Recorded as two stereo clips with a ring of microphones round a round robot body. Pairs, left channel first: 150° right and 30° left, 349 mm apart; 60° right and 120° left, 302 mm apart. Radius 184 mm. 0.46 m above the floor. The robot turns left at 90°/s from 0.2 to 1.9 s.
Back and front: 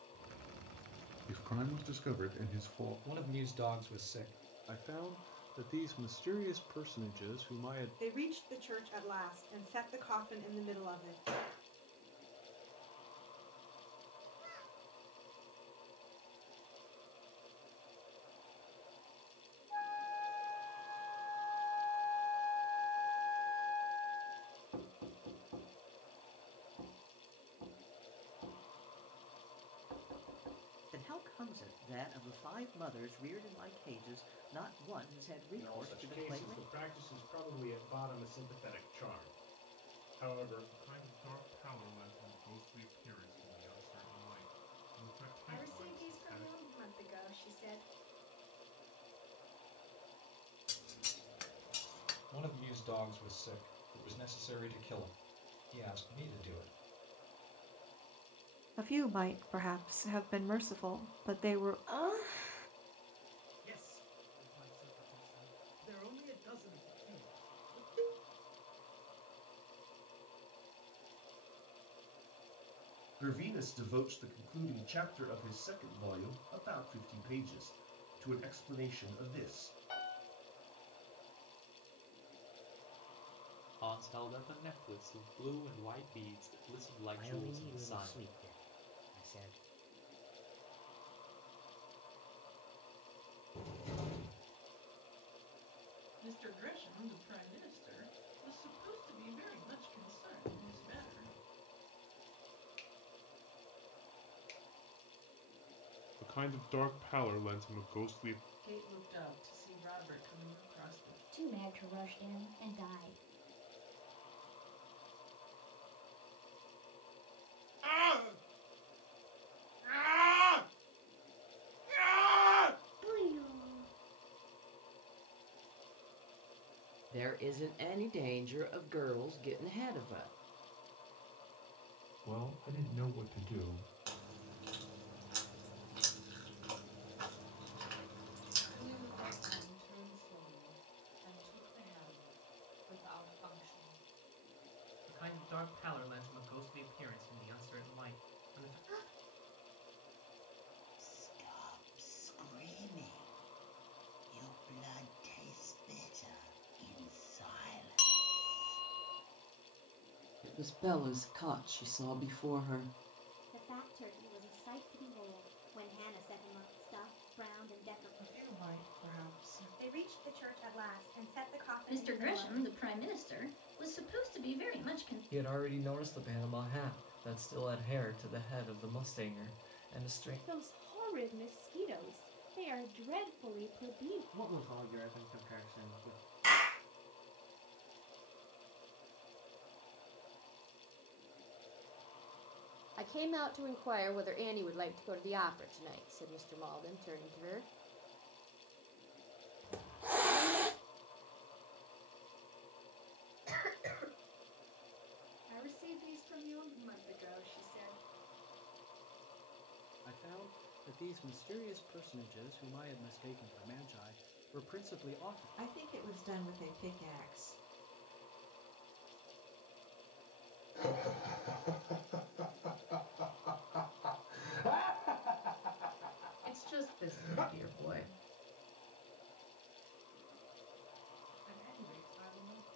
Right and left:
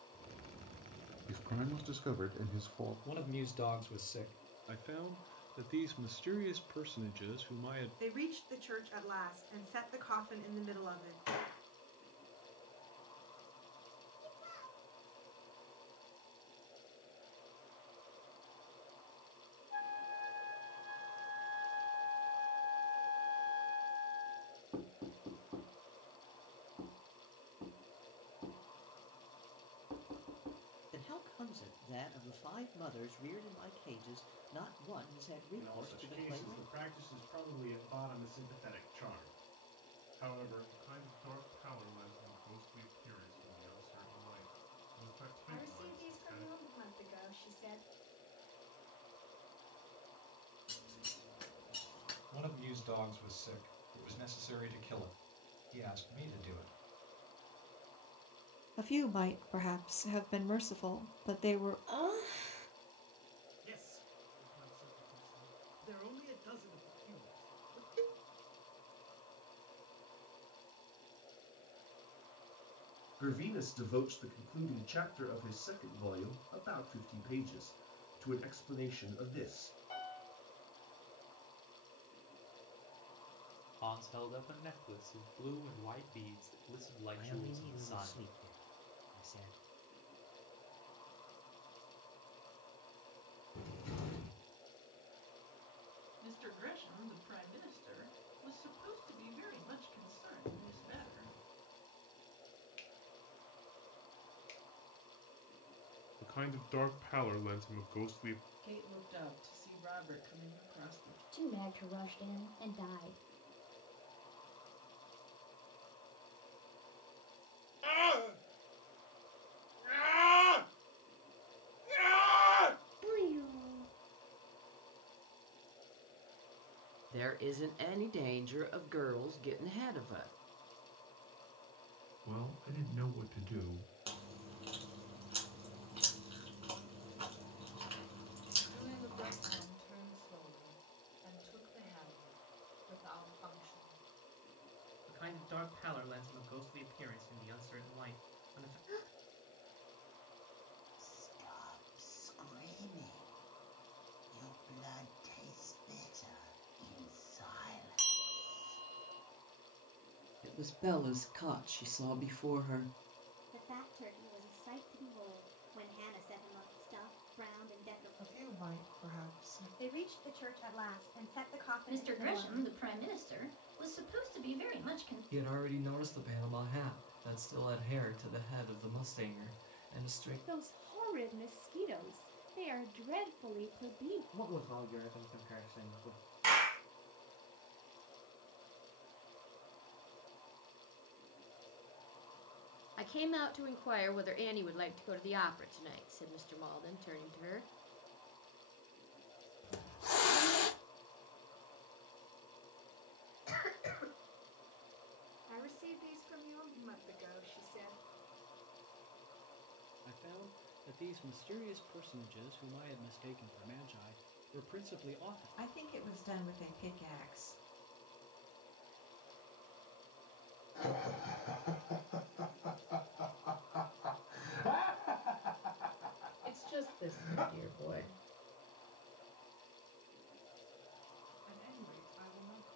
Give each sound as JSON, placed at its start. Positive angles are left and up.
{"t": 1.3, "sound": "a man speaking", "azimuth_deg": 115, "distance_m": 1.0}
{"t": 3.0, "sound": "a man speaking", "azimuth_deg": -10, "distance_m": 1.4}
{"t": 4.7, "sound": "a man speaking", "azimuth_deg": 105, "distance_m": 0.9}
{"t": 8.0, "sound": "a woman speaking", "azimuth_deg": 95, "distance_m": 1.5}
{"t": 11.3, "sound": "a gunshot", "azimuth_deg": -45, "distance_m": 1.2}
{"t": 14.2, "sound": "a child speaking", "azimuth_deg": 10, "distance_m": 3.0}
{"t": 19.7, "sound": "a flute", "azimuth_deg": -75, "distance_m": 1.7}
{"t": 24.7, "sound": "knocking", "azimuth_deg": 50, "distance_m": 3.0}
{"t": 30.9, "sound": "a man speaking", "azimuth_deg": -40, "distance_m": 1.0}
{"t": 35.6, "sound": "a man speaking", "azimuth_deg": 155, "distance_m": 1.9}
{"t": 40.7, "sound": "a man speaking", "azimuth_deg": 130, "distance_m": 4.0}
{"t": 45.5, "sound": "a woman speaking", "azimuth_deg": -95, "distance_m": 2.5}
{"t": 50.7, "sound": "scissors", "azimuth_deg": -135, "distance_m": 1.3}
{"t": 52.3, "sound": "a man speaking", "azimuth_deg": 135, "distance_m": 2.5}
{"t": 58.8, "sound": "a woman speaking", "azimuth_deg": -45, "distance_m": 0.7}
{"t": 61.9, "sound": "laughter", "azimuth_deg": 105, "distance_m": 0.9}
{"t": 63.6, "sound": "a man speaking", "azimuth_deg": 85, "distance_m": 1.9}
{"t": 68.0, "sound": "a cowbell", "azimuth_deg": 85, "distance_m": 0.6}
{"t": 73.2, "sound": "a man speaking", "azimuth_deg": -30, "distance_m": 3.0}
{"t": 79.9, "sound": "a piano", "azimuth_deg": -135, "distance_m": 1.5}
{"t": 83.8, "sound": "a man speaking", "azimuth_deg": -95, "distance_m": 1.4}
{"t": 87.2, "sound": "a man speaking", "azimuth_deg": -65, "distance_m": 1.0}
{"t": 93.5, "sound": "a cupboard door", "azimuth_deg": -80, "distance_m": 1.5}
{"t": 96.2, "sound": "a woman speaking", "azimuth_deg": 85, "distance_m": 4.0}
{"t": 100.5, "sound": "a finger snap", "azimuth_deg": -100, "distance_m": 1.1}
{"t": 106.2, "sound": "a man speaking", "azimuth_deg": -90, "distance_m": 0.9}
{"t": 108.6, "sound": "a woman speaking", "azimuth_deg": 55, "distance_m": 3.5}
{"t": 111.3, "sound": "a woman speaking", "azimuth_deg": 15, "distance_m": 1.7}
{"t": 117.8, "sound": "a scream", "azimuth_deg": 5, "distance_m": 2.0}
{"t": 123.0, "sound": "a child speaking", "azimuth_deg": 70, "distance_m": 1.0}
{"t": 127.1, "sound": "a woman speaking", "azimuth_deg": 90, "distance_m": 1.0}
{"t": 132.2, "sound": "a man speaking", "azimuth_deg": 140, "distance_m": 2.0}
{"t": 134.1, "sound": "chewing", "azimuth_deg": 50, "distance_m": 2.0}
{"t": 138.7, "sound": "a woman speaking", "azimuth_deg": 35, "distance_m": 3.5}
{"t": 145.1, "sound": "a man speaking", "azimuth_deg": 70, "distance_m": 2.5}
{"t": 148.9, "sound": "a gasp", "azimuth_deg": 5, "distance_m": 1.3}
{"t": 151.0, "sound": "whispering", "azimuth_deg": -115, "distance_m": 0.9}
{"t": 158.0, "sound": "a bell", "azimuth_deg": 180, "distance_m": 1.7}
{"t": 160.4, "sound": "a woman speaking", "azimuth_deg": 95, "distance_m": 1.4}
{"t": 163.5, "sound": "a woman speaking", "azimuth_deg": 155, "distance_m": 1.2}
{"t": 168.2, "sound": "a woman speaking", "azimuth_deg": 40, "distance_m": 2.5}
{"t": 169.8, "sound": "a woman speaking", "azimuth_deg": 15, "distance_m": 2.5}
{"t": 171.9, "sound": "a woman speaking", "azimuth_deg": 160, "distance_m": 2.5}
{"t": 175.3, "sound": "a man speaking", "azimuth_deg": 125, "distance_m": 2.0}
{"t": 180.5, "sound": "a woman speaking", "azimuth_deg": 80, "distance_m": 1.2}
{"t": 184.3, "sound": "a man speaking", "azimuth_deg": 0, "distance_m": 2.5}
{"t": 186.4, "sound": "a clap", "azimuth_deg": 85, "distance_m": 4.5}
{"t": 193.0, "sound": "a woman speaking", "azimuth_deg": -45, "distance_m": 0.9}
{"t": 199.6, "sound": "a hiss", "azimuth_deg": -55, "distance_m": 0.7}
{"t": 203.5, "sound": "a cough", "azimuth_deg": -30, "distance_m": 3.0}
{"t": 205.5, "sound": "a woman speaking", "azimuth_deg": 85, "distance_m": 4.0}
{"t": 210.1, "sound": "a man speaking", "azimuth_deg": 135, "distance_m": 1.0}
{"t": 215.6, "sound": "a woman speaking", "azimuth_deg": -30, "distance_m": 2.5}
{"t": 220.8, "sound": "laughter", "azimuth_deg": -95, "distance_m": 1.8}
{"t": 226.4, "sound": "a woman speaking", "azimuth_deg": -125, "distance_m": 2.0}
{"t": 231.5, "sound": "a woman speaking", "azimuth_deg": 85, "distance_m": 2.5}